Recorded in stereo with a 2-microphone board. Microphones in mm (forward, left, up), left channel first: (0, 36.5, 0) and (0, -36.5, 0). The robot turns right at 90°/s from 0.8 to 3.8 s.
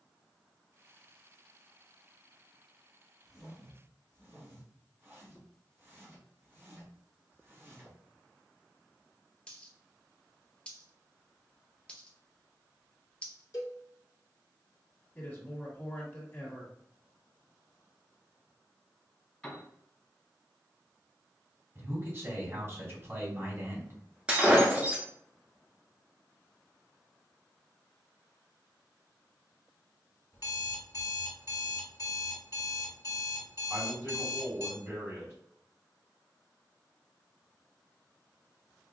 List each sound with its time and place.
3.2 s a whoosh: centre (ahead or behind), 1.6 m; by 8.0 s 25° right (ahead or behind), 1.6 m
9.5 s a dropped coin: 15° left (ahead or behind), 1.1 m
13.5 s a cowbell: 55° left (ahead or behind), 1.0 m
15.2 s a man speaking: 30° left (ahead or behind), 1.7 m
19.4 s a piano: 15° left (ahead or behind), 1.3 m
21.8 s a man speaking: 35° right (ahead or behind), 1.9 m
24.3 s breaking glass: 15° right (ahead or behind), 1.1 m
30.3 s an alarm clock: 55° left (ahead or behind), 1.2 m
33.7 s a man speaking: 40° right (ahead or behind), 2.0 m